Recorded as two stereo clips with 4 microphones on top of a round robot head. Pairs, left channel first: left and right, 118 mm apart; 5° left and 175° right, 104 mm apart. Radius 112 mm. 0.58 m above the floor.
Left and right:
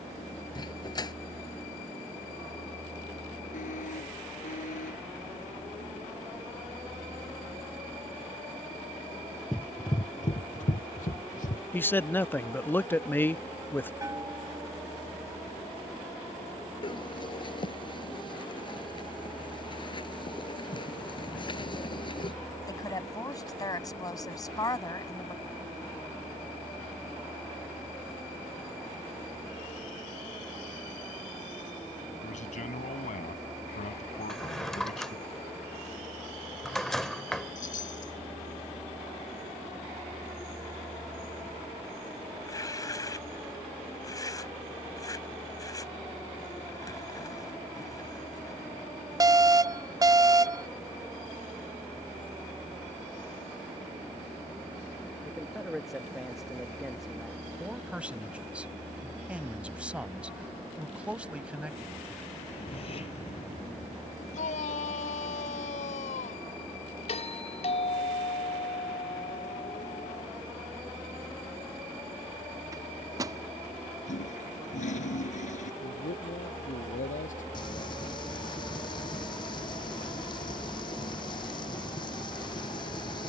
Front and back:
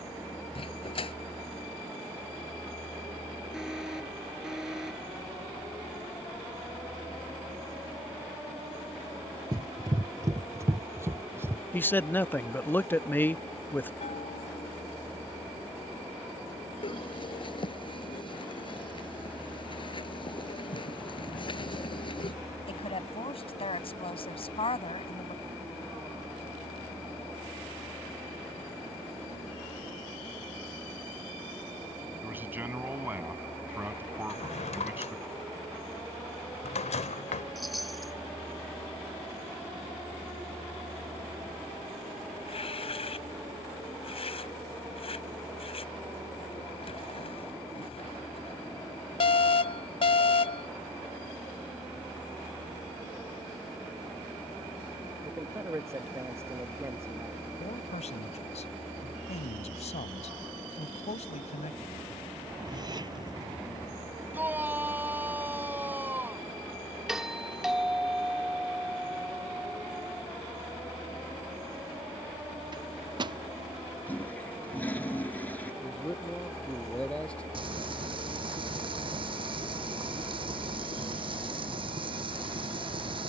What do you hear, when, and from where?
0.6 s a dog barking: 35° left
3.5 s an alarm: 100° left
9.5 s running footsteps: straight behind; by 11.6 s 115° left
11.7 s a man speaking: 45° left
14.0 s a bell: 25° right
16.8 s a bird: 40° left
22.7 s a woman speaking: 30° left
32.2 s a man speaking: 115° left
34.3 s a drawer: 5° left
37.5 s a chime: 95° left
42.4 s tearing paper: 30° left
49.2 s an alarm: 30° right
55.2 s a man speaking: 175° right
57.6 s a man speaking: 10° right
62.4 s a whoosh: 135° left
64.3 s a shout: 110° left
67.1 s a doorbell: 100° left
72.7 s a microwave: 145° right
74.1 s a toilet flushing: 80° left
75.8 s a man speaking: 85° left
77.5 s frying: 145° left